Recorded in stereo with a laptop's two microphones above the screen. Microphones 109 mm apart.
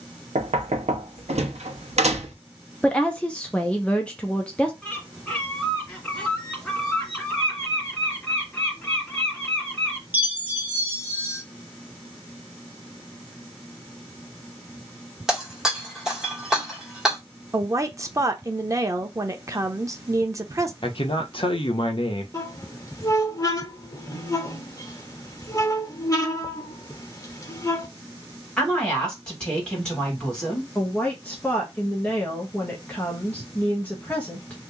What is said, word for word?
But as his sway verged towards destiny, a white spot in the nail, when it comes, means a present. I cannot tell you my name. Am I asked to take him to my bosom? A white spot in the nail, when it comes, means a present.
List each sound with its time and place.
0.3 s knocking: 80° right, 0.7 m
2.8 s a woman speaking: 10° left (ahead or behind), 0.5 m
4.8 s a bird: 10° left (ahead or behind), 1.6 m
10.1 s a chime: 15° right (ahead or behind), 1.1 m
15.3 s breaking glass: 5° right (ahead or behind), 1.5 m
17.5 s a woman speaking: 30° right (ahead or behind), 0.7 m
20.8 s a man speaking: 55° left (ahead or behind), 0.8 m
22.3 s a squeak: 30° left (ahead or behind), 0.8 m
28.6 s a woman speaking: 10° left (ahead or behind), 1.8 m
30.8 s a woman speaking: 15° left (ahead or behind), 0.7 m